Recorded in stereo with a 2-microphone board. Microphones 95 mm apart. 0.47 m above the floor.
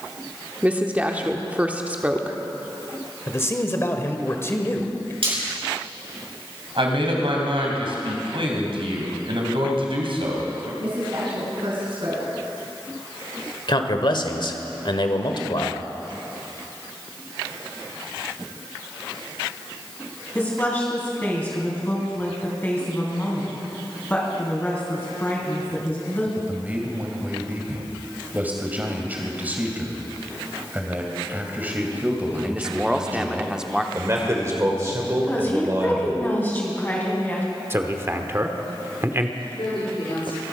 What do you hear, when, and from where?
0.6 s a woman speaking: 15° right (ahead or behind), 1.0 m
3.3 s a man speaking: 30° left (ahead or behind), 1.4 m
5.2 s frying: 80° right, 6 m
6.8 s a man speaking: 70° right (ahead or behind), 3 m
10.8 s a woman speaking: 60° right (ahead or behind), 4 m
13.7 s a man speaking: 55° left (ahead or behind), 1.4 m
20.4 s a woman speaking: 25° left (ahead or behind), 3 m
26.4 s a man speaking: 20° right (ahead or behind), 2.5 m
32.4 s a man speaking: 5° right (ahead or behind), 0.8 m
33.9 s a man speaking: 35° right (ahead or behind), 1.9 m
35.3 s a woman speaking: 20° left (ahead or behind), 3 m
37.7 s a man speaking: 25° right (ahead or behind), 1.1 m
39.4 s a woman speaking: 60° left (ahead or behind), 7 m